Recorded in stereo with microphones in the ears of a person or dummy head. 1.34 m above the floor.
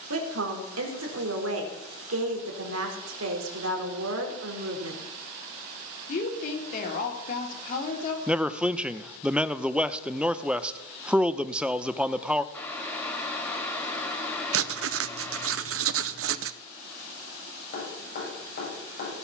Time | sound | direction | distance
0.1 | a woman speaking | 85° right | 3.5 m
6.1 | a woman speaking | 55° left (ahead or behind) | 3 m
8.3 | a man speaking | centre (ahead or behind) | 0.5 m
12.5 | boiling | 15° left (ahead or behind) | 2.5 m
14.5 | writing | 70° right (ahead or behind) | 0.5 m
17.7 | dripping | 50° left (ahead or behind) | 9 m